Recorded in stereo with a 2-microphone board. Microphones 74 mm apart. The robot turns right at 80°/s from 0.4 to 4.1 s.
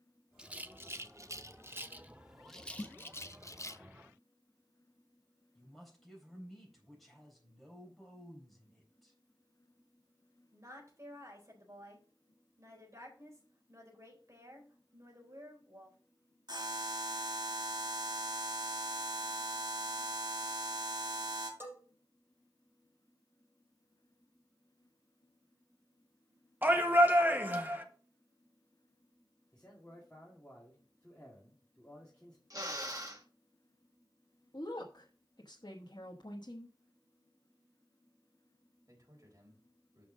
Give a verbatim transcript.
You must give her meat which has no bones in it. Not fear I, said the boy. Neither darkness, nor the great bear, nor the werewolf. Are you ready? He sent word far and wide to Aaron, to all his kinsmen. Look! Exclaimed Carol, pointing. They tortured him, Ruth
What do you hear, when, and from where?
0.4 s a rattle: 10° right (ahead or behind), 0.6 m; by 3.8 s 40° left (ahead or behind), 0.6 m
2.8 s a snare drum: 55° left (ahead or behind), 0.6 m; by 3.0 s 40° left (ahead or behind), 0.6 m
5.5 s a man speaking: 5° left (ahead or behind), 4 m
10.5 s a woman speaking: 40° right (ahead or behind), 4 m
16.5 s a buzzer: 70° right (ahead or behind), 3 m
21.6 s a bell: 30° right (ahead or behind), 5.5 m
26.6 s a shout: 25° right (ahead or behind), 1.3 m
29.5 s a man speaking: 15° left (ahead or behind), 2.5 m
32.5 s a drill: 50° right (ahead or behind), 1.4 m
34.5 s a woman speaking: 70° left (ahead or behind), 1.1 m
38.9 s a man speaking: 50° right (ahead or behind), 4 m